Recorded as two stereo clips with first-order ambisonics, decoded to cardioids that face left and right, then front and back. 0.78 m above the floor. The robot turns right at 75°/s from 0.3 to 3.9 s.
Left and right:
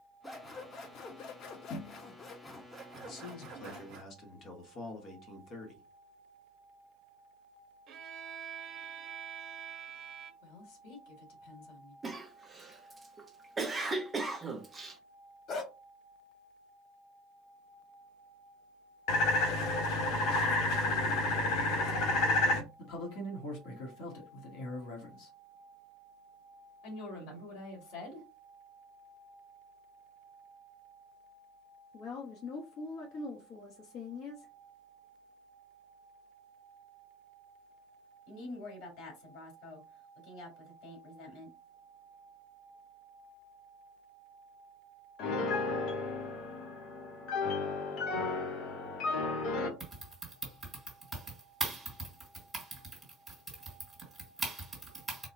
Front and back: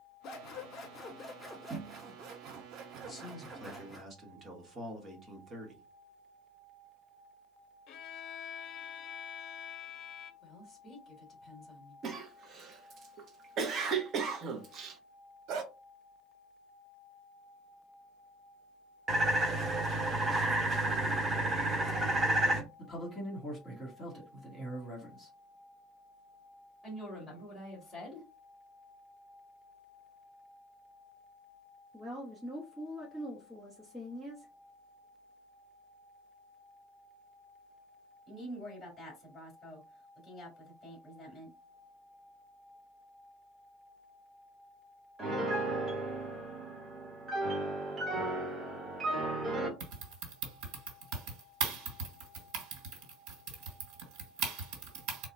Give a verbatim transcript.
The seeds planted lasted until the fall of eighteen thirty. Well, speak if it depends on me. The publican and horsebreaker felt it with an air of reverence. And you'll remember what I have said? Well, there's no fool like an old fool, as the saying is. You needn't worry about that, said Roscoe, looking up with a faint resentment.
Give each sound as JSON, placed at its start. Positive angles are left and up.
{"t": 0.2, "sound": "scissors", "azimuth_deg": 10, "distance_m": 1.2}
{"t": 3.0, "sound": "a man speaking", "azimuth_deg": 60, "distance_m": 1.2}
{"t": 7.9, "sound": "a violin", "azimuth_deg": -40, "distance_m": 0.6}
{"t": 10.4, "sound": "a woman speaking", "azimuth_deg": 80, "distance_m": 2.0}
{"t": 12.0, "sound": "a cough", "azimuth_deg": -160, "distance_m": 0.8}
{"t": 15.5, "sound": "a dog barking", "azimuth_deg": 145, "distance_m": 1.1}
{"t": 19.1, "sound": "a bird", "azimuth_deg": 110, "distance_m": 1.1}
{"t": 22.8, "sound": "a man speaking", "azimuth_deg": 95, "distance_m": 1.9}
{"t": 26.8, "sound": "a woman speaking", "azimuth_deg": 75, "distance_m": 2.0}
{"t": 31.9, "sound": "a woman speaking", "azimuth_deg": 95, "distance_m": 1.1}
{"t": 38.3, "sound": "a woman speaking", "azimuth_deg": 70, "distance_m": 2.5}
{"t": 45.2, "sound": "a piano", "azimuth_deg": 115, "distance_m": 1.2}
{"t": 49.8, "sound": "typing on a keyboard", "azimuth_deg": -170, "distance_m": 1.7}